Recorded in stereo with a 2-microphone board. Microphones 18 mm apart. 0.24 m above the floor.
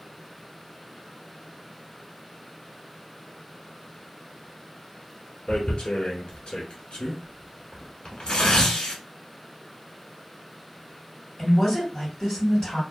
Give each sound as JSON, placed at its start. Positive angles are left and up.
{"t": 5.5, "sound": "tearing paper", "side_deg": 55, "distance_m": 1.1}
{"t": 11.4, "sound": "a woman speaking", "side_deg": 25, "distance_m": 2.0}